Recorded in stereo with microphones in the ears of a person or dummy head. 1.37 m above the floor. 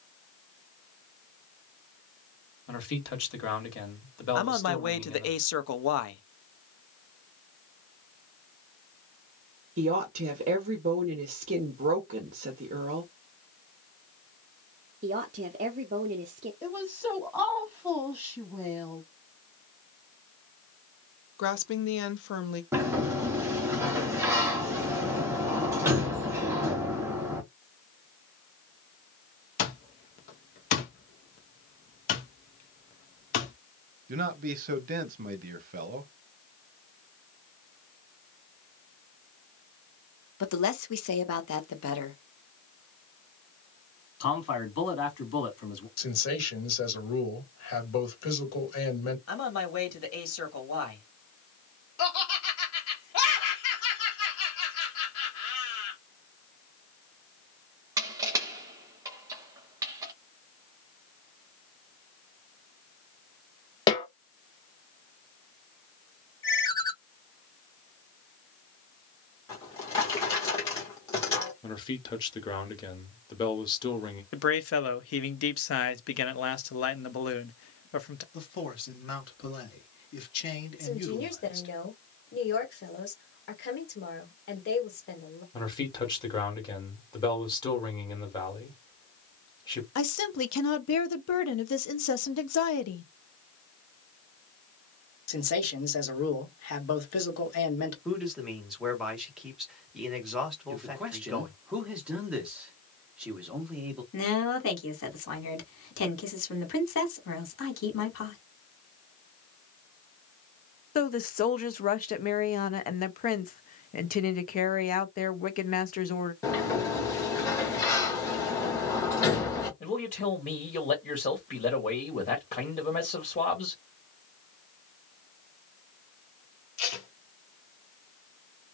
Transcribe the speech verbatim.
When our feet touch the ground again, the bell I'm on my way to the A Circle Y. He ought to have every bone in his skin broken, said the Earl. He ought to have every bone in his skin. It was so awful, she wailed. Grasping the end firmly. Do not be so dense, my dear fellow. But the less we say about that, the better. Tom fired bullet after bullet from his... Sensations, as a rule, have both physical and mental... I'm on my way to the A Circle Y. When our feet touched the ground again, the bell was still ringing. The brave fellow, heaving deep sighs, began at last to lighten the balloon. But from the force in Mount Pelée, if chained and Some utilized. Juniors that I know, New York fellows, are coming tomorrow, and they will spend a lot. When our feet touched the ground again, the bell was still ringing in the valley. She... I simply cannot bear the burden of this incessant anxiety. Sensations, as a rule, have both physical and mental... Food is the means whereby she keeps the inexhaustible factory question, going. Who has done this? She was only able... No, thank you, said the swineherd. Ten kisses from the princess, or else I keep my pot. So the soldiers rushed at Mariana and the prince, intending to carry out their wicked master's order. And will you tell me you'll let yourself be led away with that kind of a mess of swabs?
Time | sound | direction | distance
2.7 | a man speaking | 80° left | 1.6 m
4.3 | a man speaking | 80° left | 0.5 m
9.8 | a woman speaking | 50° right (ahead or behind) | 0.8 m
15.0 | a woman speaking | 45° right (ahead or behind) | 0.5 m
16.6 | a woman speaking | 10° left (ahead or behind) | 1.0 m
21.4 | a woman speaking | 70° left (ahead or behind) | 0.6 m
22.7 | a sliding door | 20° right (ahead or behind) | 0.9 m
29.6 | an alarm clock | 40° left (ahead or behind) | 0.7 m
34.1 | a man speaking | 50° right (ahead or behind) | 0.6 m
40.4 | a woman speaking | 80° left | 0.9 m
44.2 | a man speaking | 80° left | 2.0 m
46.0 | a man speaking | 85° left | 1.8 m
49.3 | a man speaking | 80° left | 1.9 m
52.0 | laughter | 80° left | 1.5 m
58.0 | crushing | 20° right (ahead or behind) | 0.7 m
63.9 | a snare drum | 30° left (ahead or behind) | 0.7 m
66.4 | a ringtone | 15° left (ahead or behind) | 1.9 m
69.5 | a drawer | 15° left (ahead or behind) | 1.2 m
71.6 | a man speaking | 20° left (ahead or behind) | 0.9 m
74.3 | a man speaking | 60° left (ahead or behind) | 0.6 m
78.3 | a man speaking | 65° left (ahead or behind) | 1.2 m
80.8 | a woman speaking | 45° left (ahead or behind) | 1.3 m
85.5 | a man speaking | 15° left (ahead or behind) | 1.6 m
90.0 | a woman speaking | 85° left | 0.7 m
95.3 | a man speaking | 85° left | 1.4 m
98.0 | a man speaking | 5° right (ahead or behind) | 1.2 m
100.7 | a man speaking | 10° right (ahead or behind) | 1.1 m
104.1 | a woman speaking | 75° left (ahead or behind) | 1.8 m
111.0 | a woman speaking | 40° left (ahead or behind) | 0.5 m
116.4 | a sliding door | 15° left (ahead or behind) | 1.0 m
119.8 | a man speaking | 35° left (ahead or behind) | 1.5 m
126.8 | tape being pulled | 70° left (ahead or behind) | 1.3 m